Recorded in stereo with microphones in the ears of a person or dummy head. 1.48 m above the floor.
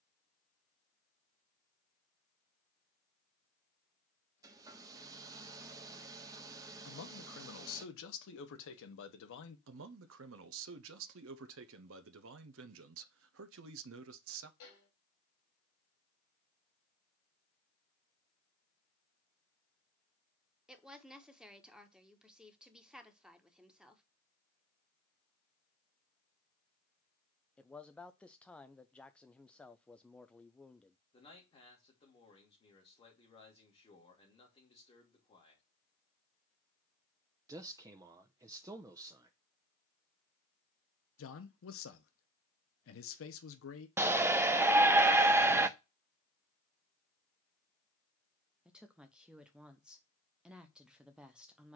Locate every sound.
4.4 s a hair dryer: 15° right (ahead or behind), 0.8 m
6.8 s a man speaking: 75° left (ahead or behind), 1.0 m
9.7 s a man speaking: 70° right (ahead or behind), 0.8 m
14.6 s a violin: 75° left (ahead or behind), 3 m
20.7 s a woman speaking: 5° right (ahead or behind), 1.1 m
27.6 s a man speaking: 5° left (ahead or behind), 0.5 m
31.1 s a man speaking: 30° left (ahead or behind), 2.5 m
37.5 s a man speaking: 20° right (ahead or behind), 0.6 m
41.2 s a man speaking: 65° left (ahead or behind), 0.7 m
44.0 s a shout: 15° right (ahead or behind), 0.6 m
48.6 s a woman speaking: centre (ahead or behind), 0.7 m